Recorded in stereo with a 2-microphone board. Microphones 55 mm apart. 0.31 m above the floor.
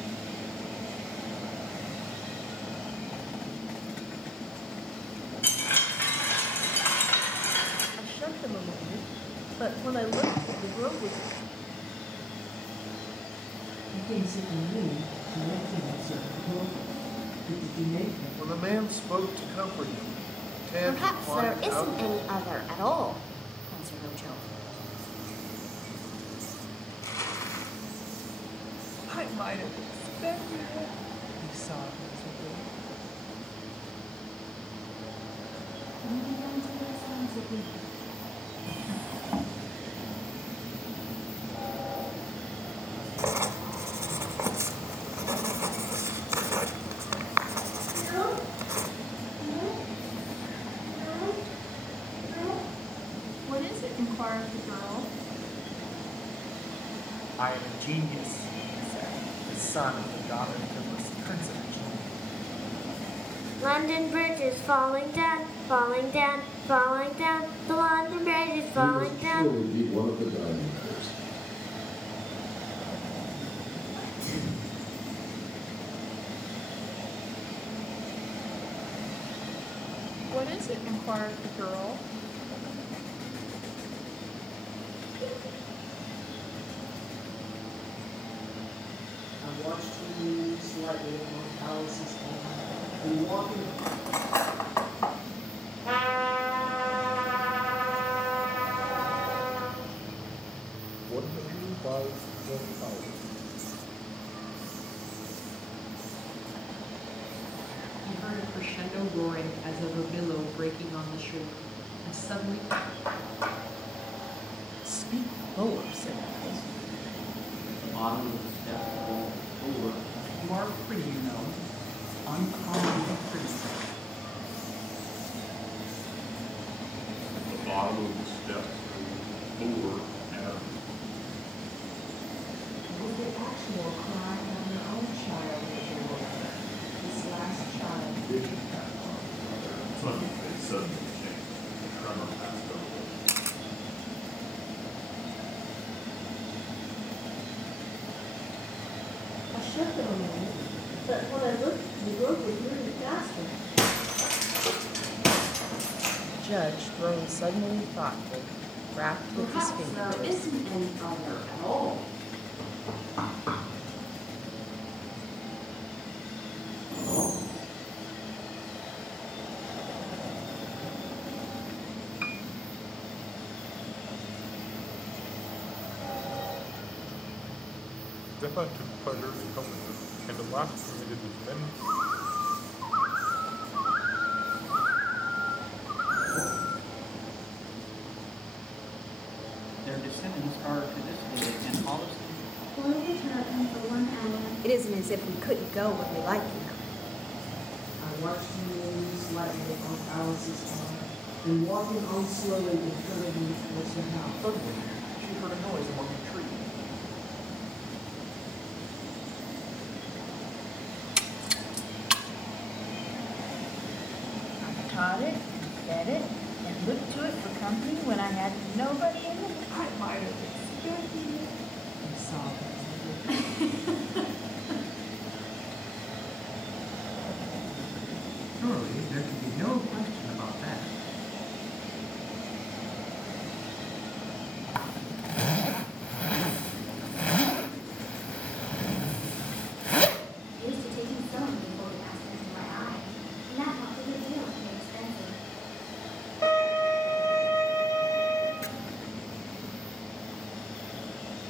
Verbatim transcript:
Them a moment, but when I looked, the grove was. When the man spoke to comfort him, Tad perhaps there isn't any other at all, answered Ojo. I might have expected it, he sobbed miserably. Inquired the girl. I am a genius, he said, the son of the daughter of the Prince of the Genie. London Bridge is falling down, falling down, falling down. The London Bridge is falling down. He must surely be one of the diamond cutters. What is it? Inquired the girl. I watched you slightly on Alice's home and walking. What do you mean by the power? He heard a crescendo roaring as of a billow breaking on the shore, and suddenly. Speak lower, said Alice. The bottom of the step rolled over. You are pretty, you know. Uncommonly pretty. The bottom of the step rolled over and. Was the actual cry on their own child that they were this last child? Vision passed on the mother. Suddenly, they suddenly changed. The tremor passed over. I shut them a moment, but when I looked, the grove was moving faster. The judge, grown suddenly thoughtful, rapped with his fingers. Perhaps there isn't any other at all. Stefan took pleasure in helping them, and at last permitted his men. Their descendants are to this day in Holliston. We'll return for one hour. It isn't as if we couldn't go when we like, you know. I watched you slightly on Alice's arm, and walking on slowly in front of me towards her house. Suddenly, she heard a noise among the trees. Caught it, and fed it, and looked to it for company when I had nobody in it. I might have expected it. I saw that. Surely there can be no question about that. I used to take him sewing before he asked into my eye, and that helped a good deal.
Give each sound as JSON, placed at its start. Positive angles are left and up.
{"t": 5.4, "sound": "a chime", "side_deg": 40, "distance_m": 2.0}
{"t": 8.0, "sound": "a woman speaking", "side_deg": 25, "distance_m": 1.1}
{"t": 10.1, "sound": "a splash", "side_deg": 75, "distance_m": 1.1}
{"t": 13.9, "sound": "a woman speaking", "side_deg": 45, "distance_m": 2.5}
{"t": 18.4, "sound": "a man speaking", "side_deg": -25, "distance_m": 1.2}
{"t": 20.9, "sound": "a woman speaking", "side_deg": -5, "distance_m": 0.9}
{"t": 26.9, "sound": "crushing", "side_deg": 70, "distance_m": 0.9}
{"t": 29.1, "sound": "a woman speaking", "side_deg": 10, "distance_m": 1.1}
{"t": 36.0, "sound": "a woman speaking", "side_deg": 60, "distance_m": 3.0}
{"t": 38.7, "sound": "a drawer", "side_deg": -35, "distance_m": 1.1}
{"t": 43.2, "sound": "writing", "side_deg": -55, "distance_m": 0.9}
{"t": 47.9, "sound": "a child speaking", "side_deg": -40, "distance_m": 3.5}
{"t": 53.5, "sound": "a woman speaking", "side_deg": -30, "distance_m": 2.0}
{"t": 57.4, "sound": "a man speaking", "side_deg": 40, "distance_m": 1.8}
{"t": 63.6, "sound": "singing", "side_deg": -25, "distance_m": 0.9}
{"t": 68.8, "sound": "a man speaking", "side_deg": 45, "distance_m": 5.5}
{"t": 73.9, "sound": "a sneeze", "side_deg": 50, "distance_m": 3.0}
{"t": 80.3, "sound": "a woman speaking", "side_deg": -10, "distance_m": 1.2}
{"t": 85.2, "sound": "a cowbell", "side_deg": 50, "distance_m": 4.0}
{"t": 89.4, "sound": "a woman speaking", "side_deg": 75, "distance_m": 6.0}
{"t": 93.8, "sound": "cutlery clinking", "side_deg": 65, "distance_m": 1.1}
{"t": 95.8, "sound": "a trumpet", "side_deg": 15, "distance_m": 5.0}
{"t": 101.1, "sound": "a man speaking", "side_deg": -20, "distance_m": 1.0}
{"t": 108.0, "sound": "a woman speaking", "side_deg": 20, "distance_m": 3.5}
{"t": 112.7, "sound": "knocking", "side_deg": 45, "distance_m": 6.5}
{"t": 114.8, "sound": "a woman speaking", "side_deg": -10, "distance_m": 0.9}
{"t": 117.7, "sound": "a man speaking", "side_deg": 40, "distance_m": 2.0}
{"t": 120.4, "sound": "a woman speaking", "side_deg": 0, "distance_m": 1.7}
{"t": 122.7, "sound": "a splash", "side_deg": 5, "distance_m": 4.0}
{"t": 127.3, "sound": "a man speaking", "side_deg": -15, "distance_m": 3.5}
{"t": 132.9, "sound": "a woman speaking", "side_deg": 80, "distance_m": 7.5}
{"t": 138.2, "sound": "a man speaking", "side_deg": 60, "distance_m": 2.5}
{"t": 140.0, "sound": "a man speaking", "side_deg": 65, "distance_m": 3.0}
{"t": 143.3, "sound": "a camera shutter", "side_deg": -55, "distance_m": 0.5}
{"t": 149.5, "sound": "a woman speaking", "side_deg": 80, "distance_m": 6.0}
{"t": 153.8, "sound": "breaking glass", "side_deg": 10, "distance_m": 4.5}
{"t": 156.3, "sound": "a woman speaking", "side_deg": -10, "distance_m": 0.9}
{"t": 159.3, "sound": "a woman speaking", "side_deg": 10, "distance_m": 4.5}
{"t": 162.6, "sound": "knocking", "side_deg": 65, "distance_m": 6.5}
{"t": 166.9, "sound": "a whoosh", "side_deg": 20, "distance_m": 4.5}
{"t": 172.2, "sound": "a piano", "side_deg": -30, "distance_m": 0.6}
{"t": 178.4, "sound": "a man speaking", "side_deg": 20, "distance_m": 0.9}
{"t": 181.8, "sound": "a bird", "side_deg": 0, "distance_m": 0.9}
{"t": 186.1, "sound": "a whoosh", "side_deg": 75, "distance_m": 6.0}
{"t": 189.8, "sound": "a man speaking", "side_deg": 30, "distance_m": 1.7}
{"t": 191.3, "sound": "a crack", "side_deg": 45, "distance_m": 5.0}
{"t": 192.8, "sound": "a woman speaking", "side_deg": 50, "distance_m": 3.0}
{"t": 194.6, "sound": "a woman speaking", "side_deg": -5, "distance_m": 0.9}
{"t": 198.0, "sound": "a woman speaking", "side_deg": 65, "distance_m": 3.5}
{"t": 204.4, "sound": "a man speaking", "side_deg": -35, "distance_m": 1.3}
{"t": 210.9, "sound": "a splash", "side_deg": -10, "distance_m": 0.9}
{"t": 214.6, "sound": "a woman speaking", "side_deg": 30, "distance_m": 1.5}
{"t": 219.7, "sound": "a woman speaking", "side_deg": 40, "distance_m": 2.0}
{"t": 223.3, "sound": "a giggle", "side_deg": 45, "distance_m": 3.5}
{"t": 228.6, "sound": "a man speaking", "side_deg": 0, "distance_m": 1.8}
{"t": 234.8, "sound": "a zipper", "side_deg": 25, "distance_m": 1.0}
{"t": 240.6, "sound": "a woman speaking", "side_deg": 45, "distance_m": 6.0}
{"t": 246.4, "sound": "a violin", "side_deg": 70, "distance_m": 2.5}
{"t": 248.6, "sound": "chopping", "side_deg": 70, "distance_m": 0.8}